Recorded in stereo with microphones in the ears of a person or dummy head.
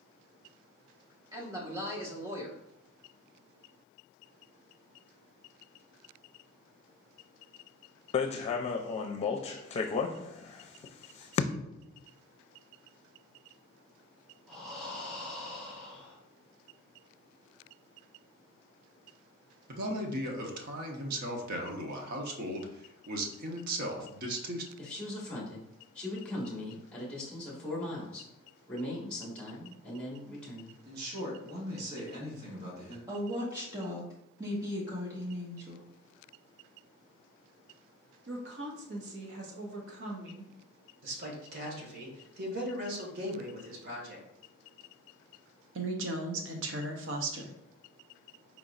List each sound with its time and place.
1.3 s a man speaking: 20° right (ahead or behind), 1.3 m
8.1 s hammering: 35° left (ahead or behind), 0.5 m
14.5 s breathing: centre (ahead or behind), 1.2 m
19.7 s a man speaking: 55° right (ahead or behind), 0.9 m
24.8 s a man speaking: 5° left (ahead or behind), 1.6 m
30.9 s a man speaking: 60° right (ahead or behind), 2 m
33.1 s a woman speaking: 20° right (ahead or behind), 1.4 m
38.3 s a woman speaking: 70° right (ahead or behind), 1.3 m
41.0 s a man speaking: 55° right (ahead or behind), 1.6 m
45.8 s a woman speaking: 75° right (ahead or behind), 1.0 m